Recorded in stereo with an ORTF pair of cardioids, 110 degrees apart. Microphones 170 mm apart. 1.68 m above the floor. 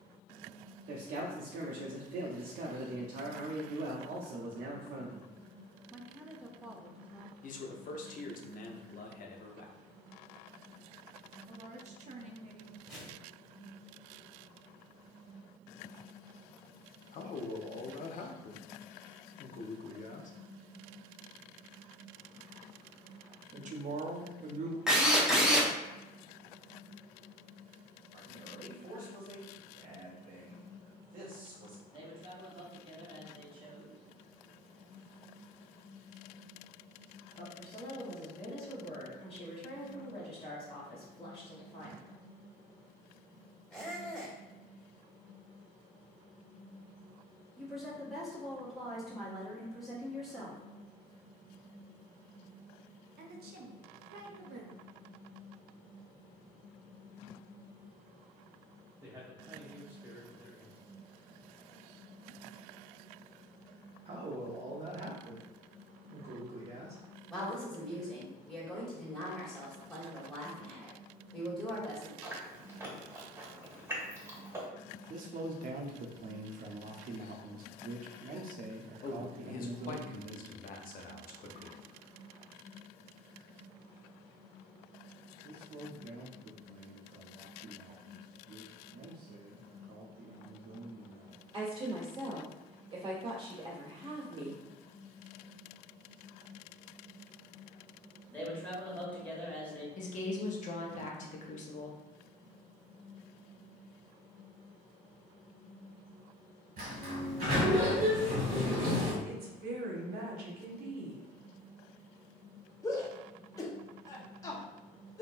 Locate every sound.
0.9 s a man speaking: 55° right, 0.6 m
5.9 s a woman speaking: 5° right, 0.7 m
7.4 s a man speaking: 50° left, 0.8 m
11.5 s a woman speaking: 45° right, 0.8 m
12.9 s a whoosh: straight ahead, 1.9 m
17.1 s a man speaking: 50° left, 0.6 m
23.5 s a woman speaking: 45° right, 0.7 m
24.9 s a drill: 5° right, 0.6 m
28.1 s a man speaking: 60° right, 1.1 m
31.9 s a man speaking: 35° right, 1.4 m
37.4 s a woman speaking: 30° left, 1.6 m
43.7 s a squeak: 5° left, 1.9 m
47.6 s a woman speaking: straight ahead, 1.6 m
53.2 s a woman speaking: 65° right, 0.9 m
59.0 s a man speaking: 15° right, 0.8 m
64.0 s a man speaking: 40° right, 1.3 m
67.3 s a woman speaking: 5° left, 2.0 m
72.2 s chewing: 15° right, 1.7 m
75.1 s a man speaking: 60° right, 0.8 m
79.0 s a man speaking: 55° left, 0.8 m
85.4 s a man speaking: 60° right, 0.7 m
91.5 s a woman speaking: 30° right, 1.5 m
98.3 s a man speaking: 10° left, 1.7 m
100.0 s a woman speaking: 50° left, 0.9 m
106.8 s a sliding door: 55° right, 1.9 m
109.2 s a woman speaking: 65° right, 1.1 m
112.8 s a shout: 20° left, 1.0 m